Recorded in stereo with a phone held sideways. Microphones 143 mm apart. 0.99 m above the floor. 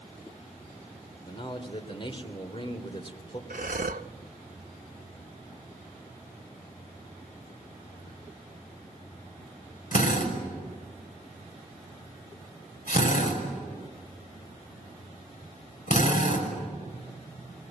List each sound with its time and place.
1.3 s a man speaking: 40° left (ahead or behind), 3 m
3.5 s breathing: 75° right (ahead or behind), 0.8 m
9.9 s a drill: 65° left (ahead or behind), 6 m